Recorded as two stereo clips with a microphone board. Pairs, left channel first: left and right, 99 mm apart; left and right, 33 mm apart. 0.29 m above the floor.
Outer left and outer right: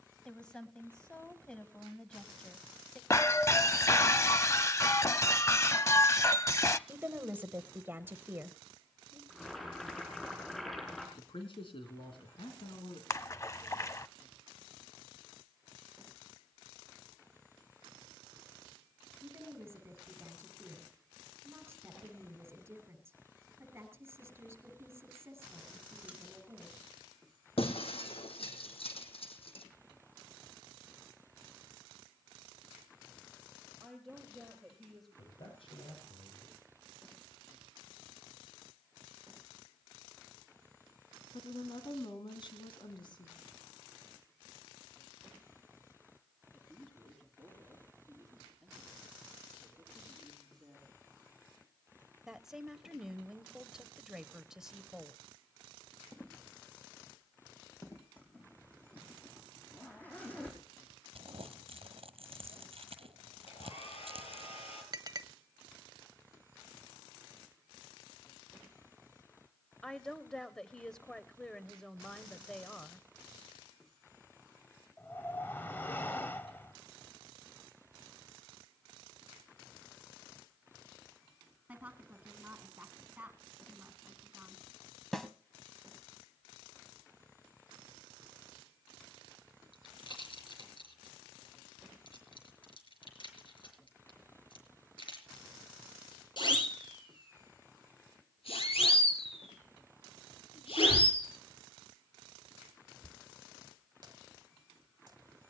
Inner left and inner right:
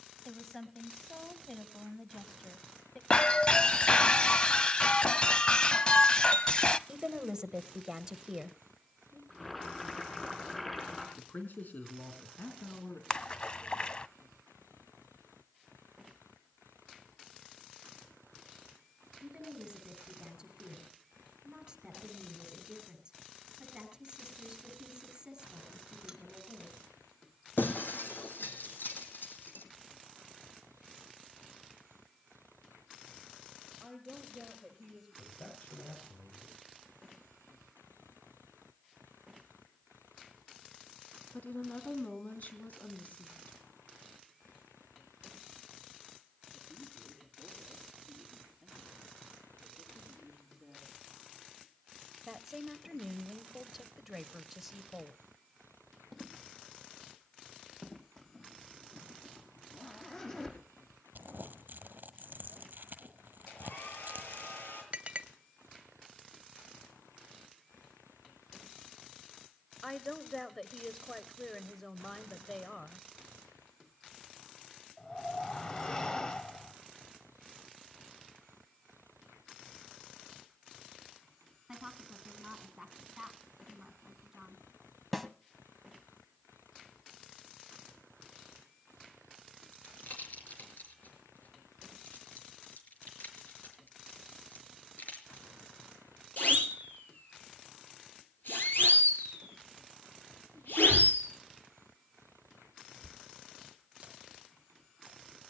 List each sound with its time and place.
0.2 s a woman speaking: 10° left (ahead or behind), 2.0 m
3.1 s breaking glass: 30° left (ahead or behind), 0.6 m
6.9 s a woman speaking: 20° right (ahead or behind), 1.2 m
9.3 s boiling: 5° left (ahead or behind), 7 m
11.2 s a man speaking: 65° left (ahead or behind), 3 m
13.1 s a splash: 35° left (ahead or behind), 0.7 m
19.2 s a woman speaking: 20° right (ahead or behind), 6 m
26.1 s a bell: 15° right (ahead or behind), 3 m
27.6 s breaking glass: 75° left (ahead or behind), 2 m
33.8 s a woman speaking: 5° left (ahead or behind), 8 m
35.2 s a man speaking: 65° left (ahead or behind), 9 m
41.3 s a woman speaking: 55° left (ahead or behind), 3 m
46.5 s a man speaking: 5° left (ahead or behind), 8.5 m
52.3 s a woman speaking: 5° right (ahead or behind), 1.0 m
56.1 s footsteps: 10° left (ahead or behind), 3 m; by 58.0 s 30° left (ahead or behind), 4.5 m
58.2 s a zipper: 15° left (ahead or behind), 5.5 m
61.1 s crumpling: 80° right, 1.4 m
63.5 s a hair dryer: 80° left, 6.5 m
64.9 s a clink: 45° right (ahead or behind), 0.7 m
69.8 s a woman speaking: 5° left (ahead or behind), 1.0 m
75.0 s a whoosh: 20° left (ahead or behind), 1.1 m
81.7 s a woman speaking: 15° right (ahead or behind), 3 m
85.1 s a snare drum: 5° left (ahead or behind), 1.6 m
89.7 s a pop: 55° left (ahead or behind), 4.5 m
96.4 s a siren: 55° left (ahead or behind), 4.5 m; by 101.3 s 70° left (ahead or behind), 5.5 m
103.0 s a dropped coin: 45° right (ahead or behind), 0.8 m